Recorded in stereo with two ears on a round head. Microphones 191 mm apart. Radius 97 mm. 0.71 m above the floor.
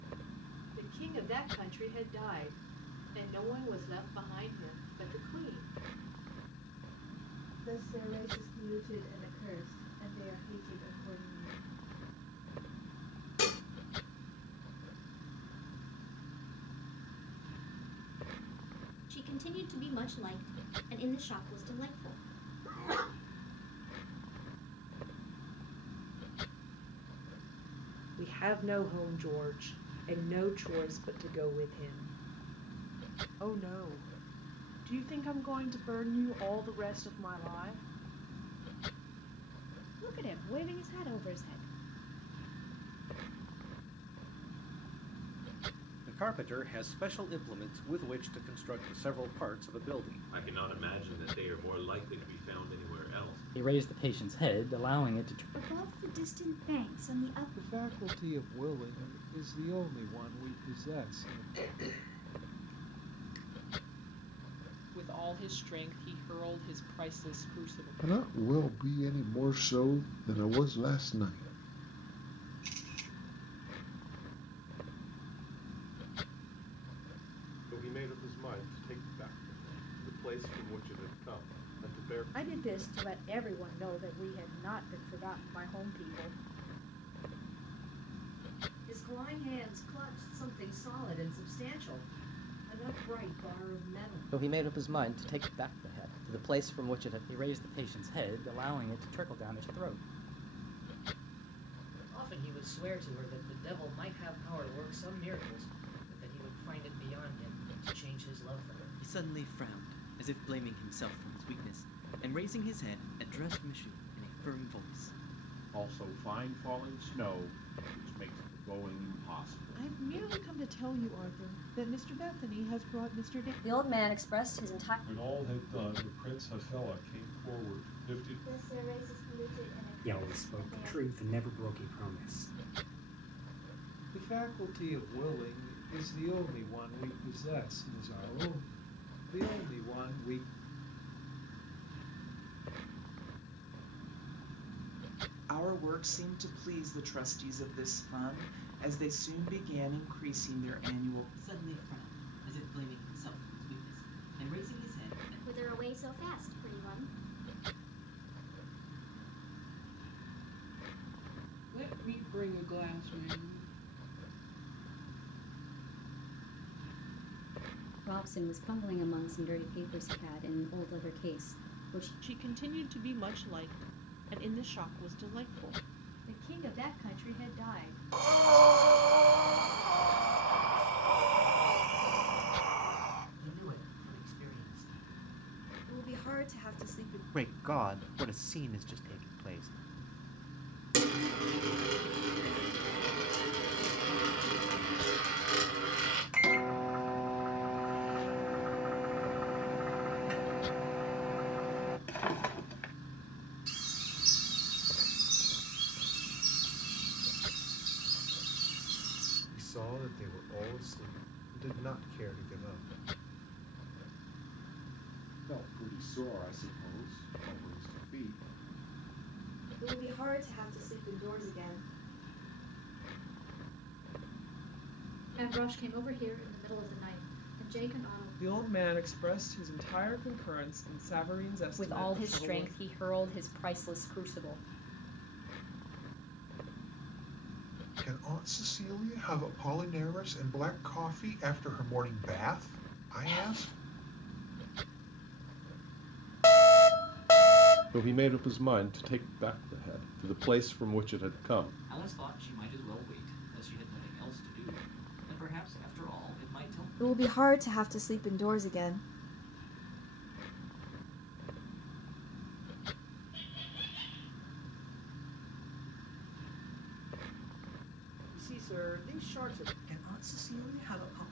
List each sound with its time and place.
0.8 s a woman speaking: 70° right (ahead or behind), 3 m
7.6 s a woman speaking: 20° right (ahead or behind), 7 m
13.4 s dishes clattering: 75° left (ahead or behind), 1.0 m
19.1 s a woman speaking: 35° left (ahead or behind), 2 m
22.6 s a sneeze: 10° right (ahead or behind), 1.9 m
28.2 s a woman speaking: 40° right (ahead or behind), 1.8 m
33.4 s a woman speaking: 5° right (ahead or behind), 1.7 m
40.0 s a woman speaking: 30° left (ahead or behind), 0.8 m
46.1 s a man speaking: 5° right (ahead or behind), 1.0 m
50.3 s a man speaking: 70° right (ahead or behind), 3 m
53.5 s a man speaking: 20° left (ahead or behind), 0.6 m
55.5 s a woman speaking: 55° right (ahead or behind), 1.7 m
57.6 s a man speaking: 20° right (ahead or behind), 0.6 m
61.5 s throat clearing: 25° left (ahead or behind), 2.0 m
64.9 s a woman speaking: 25° right (ahead or behind), 1.1 m
68.0 s a man speaking: 20° left (ahead or behind), 0.8 m
72.6 s a camera shutter: 85° right, 2.5 m
77.7 s a man speaking: 10° left (ahead or behind), 2.5 m
82.3 s a woman speaking: 5° right (ahead or behind), 1.4 m
88.9 s a woman speaking: 5° left (ahead or behind), 8.5 m
94.3 s a man speaking: 20° right (ahead or behind), 0.5 m
97.3 s a man speaking: 15° right (ahead or behind), 0.6 m
102.1 s a man speaking: 5° right (ahead or behind), 7.5 m
109.0 s a man speaking: 50° left (ahead or behind), 0.7 m
115.7 s a man speaking: 10° right (ahead or behind), 1.3 m
119.8 s a woman speaking: 5° right (ahead or behind), 1.1 m
123.6 s a woman speaking: 20° left (ahead or behind), 1.4 m
125.1 s a man speaking: centre (ahead or behind), 6 m
128.4 s a woman speaking: 25° right (ahead or behind), 6.5 m
130.0 s a man speaking: 10° right (ahead or behind), 1.9 m
134.1 s a man speaking: 40° left (ahead or behind), 1.7 m
139.4 s a thud: 15° right (ahead or behind), 5 m
145.5 s a woman speaking: 60° right (ahead or behind), 1.9 m
151.3 s a man speaking: 20° right (ahead or behind), 8.5 m
155.4 s a woman speaking: 65° right (ahead or behind), 2.5 m
161.7 s a woman speaking: 45° right (ahead or behind), 4 m
168.1 s a woman speaking: 40° left (ahead or behind), 1.0 m
172.2 s a woman speaking: 30° right (ahead or behind), 0.8 m
176.3 s a woman speaking: 50° right (ahead or behind), 1.6 m
178.1 s breathing: 70° right (ahead or behind), 0.9 m
183.4 s a man speaking: 65° right (ahead or behind), 3.5 m
185.9 s a woman speaking: 40° left (ahead or behind), 1.2 m
187.3 s a man speaking: 5° right (ahead or behind), 0.7 m
190.9 s a dropped coin: 60° right (ahead or behind), 2.5 m
196.3 s a microwave: 5° right (ahead or behind), 0.9 m
202.1 s a drawer: 10° left (ahead or behind), 0.9 m
203.7 s a bird: 40° right (ahead or behind), 2.5 m
209.5 s a man speaking: centre (ahead or behind), 1.9 m
215.5 s a man speaking: 20° left (ahead or behind), 1.4 m
219.8 s a woman speaking: 35° right (ahead or behind), 2.5 m
225.4 s a woman speaking: 50° right (ahead or behind), 3 m
228.4 s a woman speaking: 40° left (ahead or behind), 1.0 m
231.8 s a woman speaking: 10° left (ahead or behind), 1.1 m
238.0 s a man speaking: centre (ahead or behind), 2.5 m
243.2 s whispering: 20° left (ahead or behind), 1.2 m
246.4 s an alarm: 10° left (ahead or behind), 0.6 m
247.9 s a man speaking: 25° right (ahead or behind), 0.7 m
251.9 s a man speaking: 5° left (ahead or behind), 6 m
257.0 s a woman speaking: 15° left (ahead or behind), 0.7 m
263.3 s laughter: 5° left (ahead or behind), 7 m
268.3 s a man speaking: 35° right (ahead or behind), 2 m
269.9 s a man speaking: 80° right, 3 m